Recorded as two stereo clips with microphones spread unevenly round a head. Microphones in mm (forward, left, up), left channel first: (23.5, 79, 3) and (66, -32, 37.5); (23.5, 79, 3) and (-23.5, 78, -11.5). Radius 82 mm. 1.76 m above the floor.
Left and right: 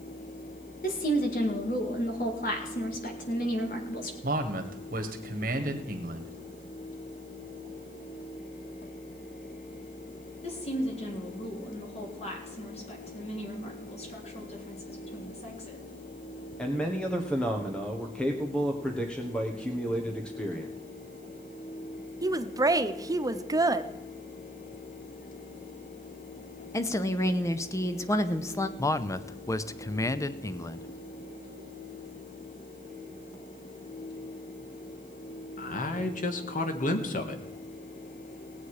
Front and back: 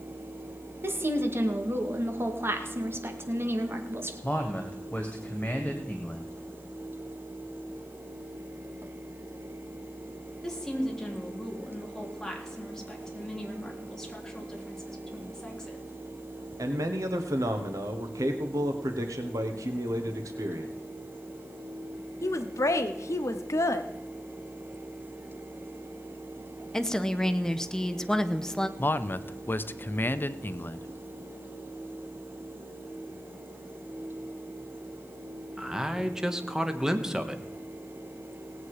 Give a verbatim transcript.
This seems a general rule in the whole class in respect to the many remarkable... Monmouth was to command in England. This seems a general rule in the whole class in respect to the many remarkable structural differences between the sexes. And many other phenomena were capable of prediction by accumulated experience. He was brave, he was good. Instantly reining their steeds, one of them slunk. Monmouth was to command in England. I just caught a glimpse of it.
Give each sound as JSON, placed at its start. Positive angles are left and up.
{"t": 0.8, "sound": "a woman speaking", "azimuth_deg": 140, "distance_m": 2.0}
{"t": 4.2, "sound": "a man speaking", "azimuth_deg": -80, "distance_m": 1.5}
{"t": 10.4, "sound": "a woman speaking", "azimuth_deg": 75, "distance_m": 3.5}
{"t": 16.6, "sound": "a man speaking", "azimuth_deg": -165, "distance_m": 1.3}
{"t": 22.2, "sound": "a woman speaking", "azimuth_deg": -10, "distance_m": 1.0}
{"t": 26.7, "sound": "a woman speaking", "azimuth_deg": 35, "distance_m": 0.7}
{"t": 28.8, "sound": "a man speaking", "azimuth_deg": 45, "distance_m": 0.6}
{"t": 35.6, "sound": "a man speaking", "azimuth_deg": 95, "distance_m": 1.6}